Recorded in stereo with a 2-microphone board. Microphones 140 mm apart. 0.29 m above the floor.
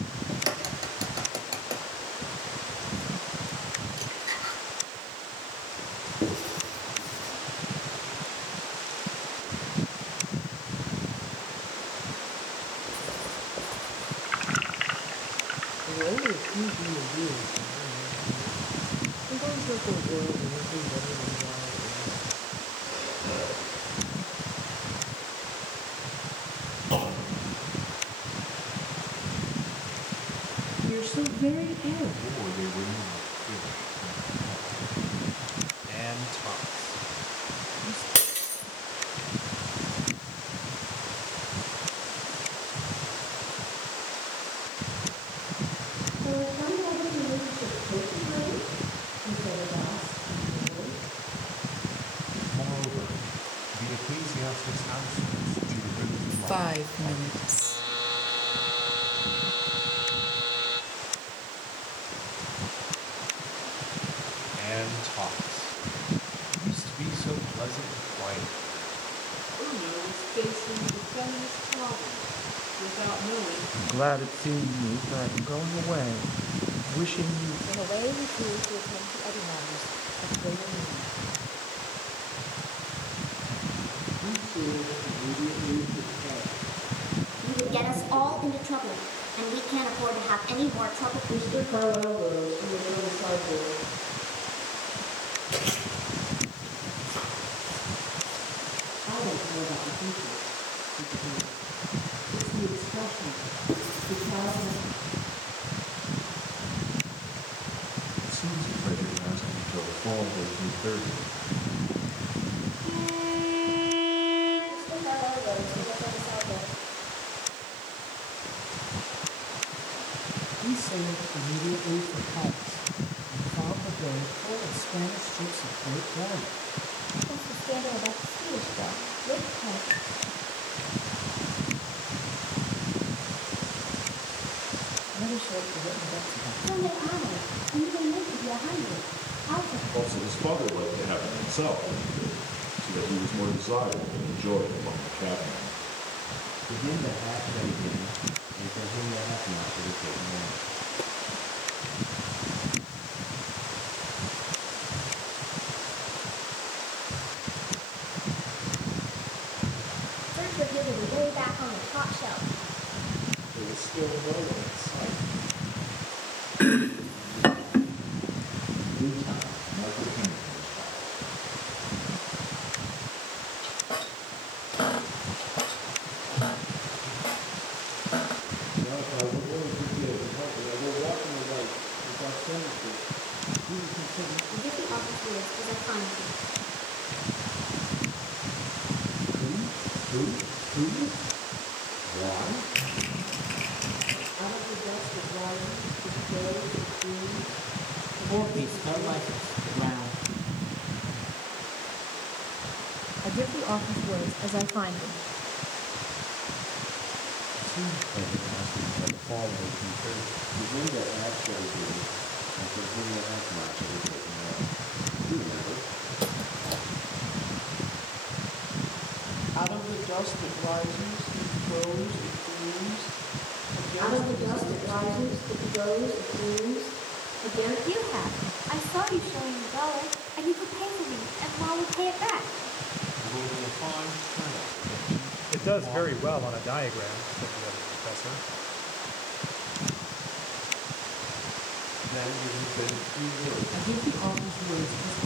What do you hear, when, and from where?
0.3 s a crack: 30° right (ahead or behind), 1.8 m
6.2 s writing: 65° right (ahead or behind), 5 m
12.8 s writing: 5° right (ahead or behind), 5 m
14.2 s keys jangling: centre (ahead or behind), 0.9 m
15.9 s a woman speaking: 20° right (ahead or behind), 1.0 m
22.8 s breathing: 60° right (ahead or behind), 9.5 m
26.9 s a clunk: 75° right (ahead or behind), 7.5 m
30.9 s a woman speaking: 45° right (ahead or behind), 3 m
32.2 s a man speaking: 15° right (ahead or behind), 2.5 m
35.9 s a man speaking: centre (ahead or behind), 1.0 m
38.1 s breaking glass: 55° left (ahead or behind), 2.0 m
42.8 s a thud: 80° right, 7 m
46.2 s a woman speaking: 75° right (ahead or behind), 8 m
52.5 s a man speaking: 25° right (ahead or behind), 1.8 m
56.3 s a woman speaking: 5° right (ahead or behind), 1.0 m
57.6 s a buzzer: 30° right (ahead or behind), 1.1 m
64.6 s a man speaking: 5° right (ahead or behind), 2.0 m
69.6 s a woman speaking: 50° right (ahead or behind), 3 m
73.7 s a woman speaking: 5° left (ahead or behind), 0.9 m
77.7 s a woman speaking: 30° left (ahead or behind), 1.0 m
84.2 s a man speaking: 45° right (ahead or behind), 4.5 m
87.4 s a woman speaking: 50° right (ahead or behind), 3.5 m
91.3 s a woman speaking: 65° right (ahead or behind), 6.5 m
95.5 s chewing: 45° right (ahead or behind), 7.5 m
99.1 s a woman speaking: 45° right (ahead or behind), 5.5 m
103.7 s writing: 20° right (ahead or behind), 2.0 m
108.2 s a man speaking: 20° right (ahead or behind), 4 m
112.8 s a violin: 65° right (ahead or behind), 6 m
114.7 s a woman speaking: 60° right (ahead or behind), 7.5 m
120.6 s a man speaking: 20° left (ahead or behind), 1.7 m
127.3 s a woman speaking: 40° left (ahead or behind), 1.5 m
129.9 s tapping: 55° left (ahead or behind), 1.0 m
135.1 s a man speaking: 10° right (ahead or behind), 1.8 m
136.6 s a woman speaking: 35° right (ahead or behind), 7 m
139.9 s a man speaking: 50° right (ahead or behind), 3.5 m
146.7 s a man speaking: 65° right (ahead or behind), 3 m
151.0 s tapping: 50° left (ahead or behind), 0.6 m
154.9 s a thud: 5° right (ahead or behind), 3 m
160.3 s a woman speaking: 40° right (ahead or behind), 1.9 m
163.5 s a man speaking: 70° right (ahead or behind), 5 m
166.6 s chopping: 15° left (ahead or behind), 0.7 m
168.9 s a man speaking: 50° right (ahead or behind), 9.5 m
173.6 s a squeak: 35° left (ahead or behind), 0.6 m
178.8 s a man speaking: 60° right (ahead or behind), 4.5 m
184.5 s a woman speaking: 30° right (ahead or behind), 4 m
189.3 s a man speaking: 65° right (ahead or behind), 4 m
192.8 s typing on a keyboard: 5° left (ahead or behind), 4 m
194.4 s a woman speaking: 65° right (ahead or behind), 6 m
198.3 s a man speaking: 45° right (ahead or behind), 3.5 m
203.2 s a woman speaking: 20° right (ahead or behind), 0.9 m
207.6 s a man speaking: 10° left (ahead or behind), 1.5 m
210.6 s a man speaking: 45° right (ahead or behind), 4 m
216.2 s a squeak: 35° right (ahead or behind), 0.9 m
219.6 s a woman speaking: 40° left (ahead or behind), 1.7 m
224.0 s a woman speaking: 40° right (ahead or behind), 6 m
227.8 s a woman speaking: 15° right (ahead or behind), 2.5 m
233.2 s a man speaking: 5° right (ahead or behind), 2.0 m
235.5 s a man speaking: 20° left (ahead or behind), 0.9 m
242.0 s a man speaking: 55° right (ahead or behind), 4.5 m
243.7 s a woman speaking: 35° right (ahead or behind), 2.5 m